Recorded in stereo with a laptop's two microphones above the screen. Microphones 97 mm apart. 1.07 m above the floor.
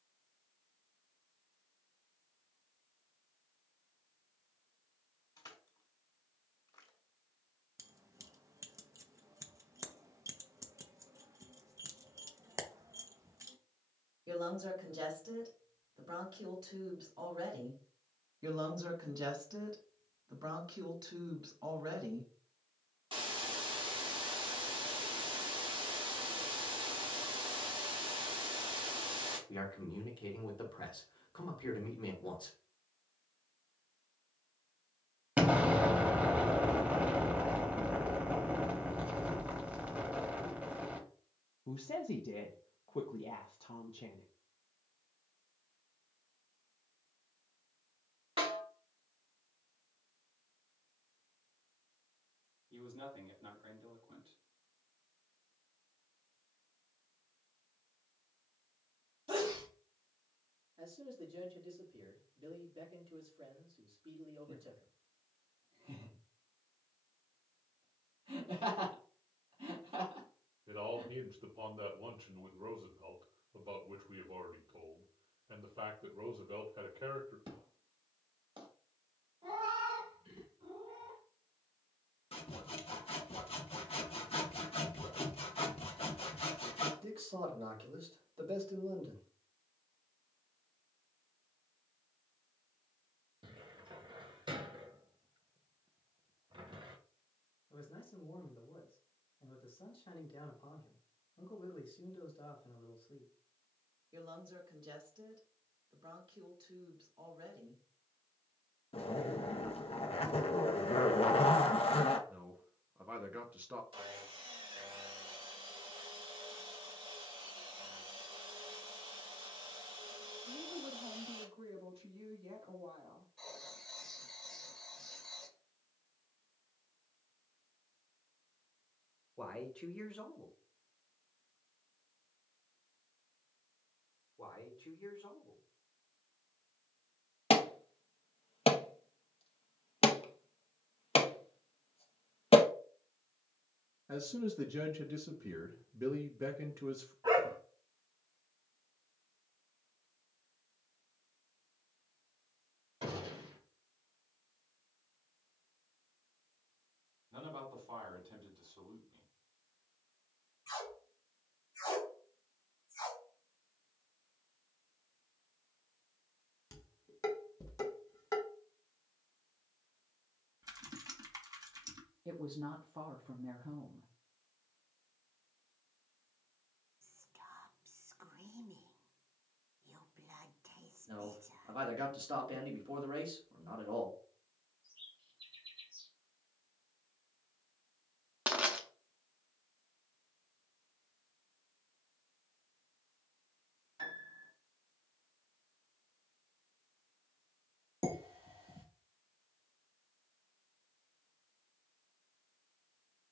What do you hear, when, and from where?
5.4 s crushing: 45° left (ahead or behind), 1.6 m
7.8 s keys jangling: 30° right (ahead or behind), 0.6 m
14.3 s a woman speaking: 70° right (ahead or behind), 2.5 m
18.4 s a woman speaking: 45° right (ahead or behind), 1.8 m
23.1 s a hiss: 55° right (ahead or behind), 0.9 m
29.5 s a man speaking: 55° left (ahead or behind), 1.2 m
35.4 s an explosion: 15° right (ahead or behind), 1.2 m
41.7 s a woman speaking: 80° left, 0.5 m
48.4 s a snare drum: 75° right (ahead or behind), 2 m
52.7 s a man speaking: 80° right, 3 m
59.3 s a sneeze: 65° right (ahead or behind), 2.5 m
60.8 s a man speaking: 65° right (ahead or behind), 2 m
64.5 s laughter: 75° right (ahead or behind), 2.5 m
70.7 s a man speaking: 75° right (ahead or behind), 2.5 m
77.5 s an explosion: 55° right (ahead or behind), 1.4 m
79.4 s a cat meowing: 80° right, 2 m
82.3 s sawing: 80° left, 0.9 m
87.0 s a man speaking: 85° right, 2.0 m
93.4 s a cupboard door: 55° right (ahead or behind), 0.7 m
97.7 s a man speaking: 60° left (ahead or behind), 1.4 m
104.1 s a woman speaking: 55° right (ahead or behind), 1.7 m
108.9 s a zipper: 85° left, 0.6 m
112.3 s a man speaking: 20° right (ahead or behind), 0.7 m
113.9 s sawing: 80° right, 2.5 m
120.5 s a woman speaking: 85° right, 2.5 m
123.4 s writing: 5° left (ahead or behind), 1.2 m
129.4 s a man speaking: 10° left (ahead or behind), 1.2 m
134.4 s a man speaking: 55° left (ahead or behind), 1.2 m
137.5 s an alarm: 85° left, 0.6 m
144.1 s a man speaking: 30° right (ahead or behind), 0.8 m
147.2 s a dog barking: 50° right (ahead or behind), 2 m
153.0 s a gunshot: 80° right, 3 m
157.3 s a man speaking: 70° right (ahead or behind), 3 m
160.7 s tape being pulled: 50° left (ahead or behind), 1.2 m
166.7 s dishes clattering: 35° left (ahead or behind), 0.8 m
170.6 s typing on a keyboard: 40° right (ahead or behind), 0.8 m
172.2 s a woman speaking: 50° right (ahead or behind), 0.6 m
177.0 s whispering: 25° right (ahead or behind), 0.5 m
181.1 s a man speaking: 55° right (ahead or behind), 1.7 m
184.8 s a bird: 70° right (ahead or behind), 3 m
188.5 s crushing: 15° right (ahead or behind), 0.7 m
194.0 s a piano: 70° right (ahead or behind), 1.7 m
198.0 s dishes clattering: 70° right (ahead or behind), 1.5 m